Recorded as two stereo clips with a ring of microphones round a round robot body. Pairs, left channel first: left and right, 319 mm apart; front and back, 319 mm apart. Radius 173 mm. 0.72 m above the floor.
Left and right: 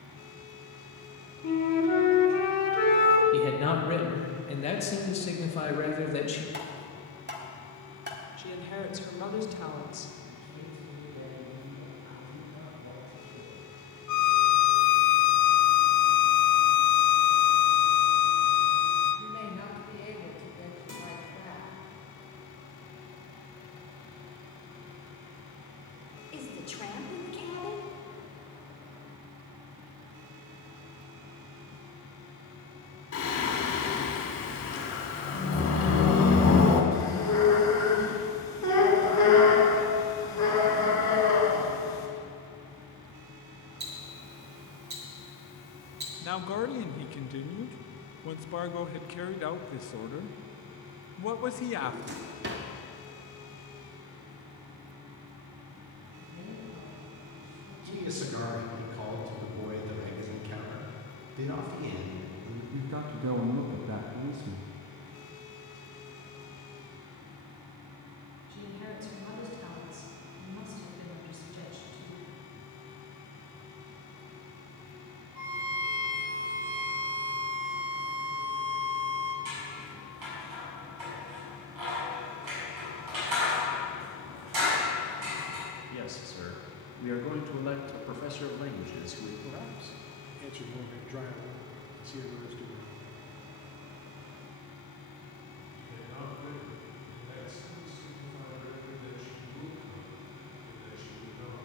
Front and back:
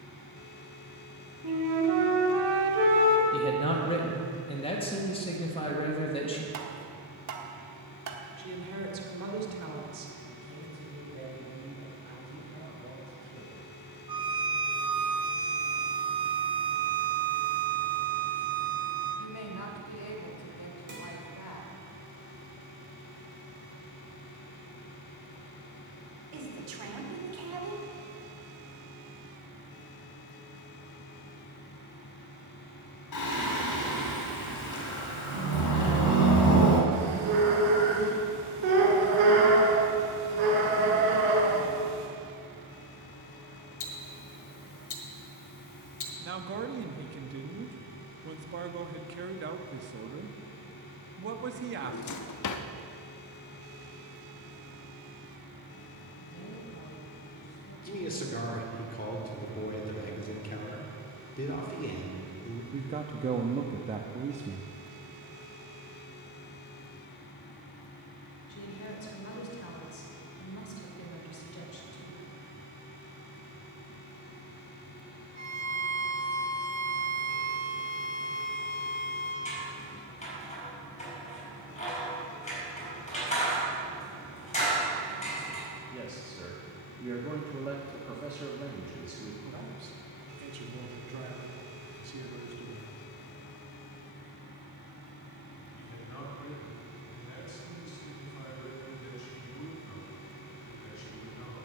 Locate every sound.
1.4 s a flute: 150° left, 2.5 m
3.3 s a man speaking: 50° left, 1.2 m
6.5 s tapping: 145° right, 1.3 m
8.4 s a woman speaking: 130° left, 2 m
10.3 s a man speaking: 135° right, 5 m
14.1 s a violin: 105° left, 0.6 m
19.2 s a woman speaking: 15° left, 2 m
20.9 s a guitar: 125° right, 3.5 m
26.3 s a woman speaking: 160° left, 2 m
33.1 s singing: 35° left, 1.7 m
36.9 s a squeak: 170° left, 3.5 m
43.8 s ticking: 25° right, 1.3 m
46.2 s a man speaking: 130° left, 0.7 m
51.8 s a drawer: 30° right, 0.7 m
56.2 s a woman speaking: 40° right, 3 m
57.8 s a man speaking: 60° right, 2 m
62.7 s a man speaking: 115° right, 0.7 m
68.5 s a woman speaking: 45° right, 3 m
75.3 s a violin: 110° right, 1.7 m
79.5 s scissors: 70° right, 5.5 m
85.9 s a man speaking: 100° left, 1.0 m
89.4 s a man speaking: 175° right, 1.3 m
95.8 s a man speaking: 15° right, 3.5 m